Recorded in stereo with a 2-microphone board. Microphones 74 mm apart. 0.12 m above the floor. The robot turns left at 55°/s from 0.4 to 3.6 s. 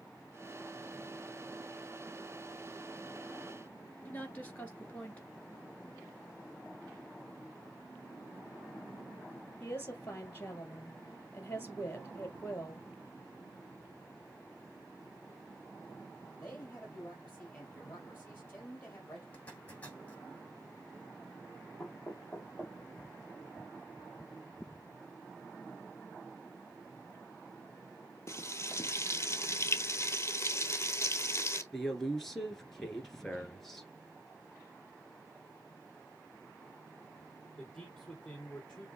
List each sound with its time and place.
4.0 s a woman speaking: 20° left (ahead or behind), 2 m
9.6 s a woman speaking: 30° left (ahead or behind), 1.9 m
16.4 s a man speaking: 25° left (ahead or behind), 3 m
19.3 s a zipper: 20° left (ahead or behind), 4 m
21.8 s knocking: 5° left (ahead or behind), 2.5 m
28.3 s frying: 40° left (ahead or behind), 0.6 m
31.7 s a woman speaking: 5° left (ahead or behind), 1.8 m
37.6 s a man speaking: 15° left (ahead or behind), 3 m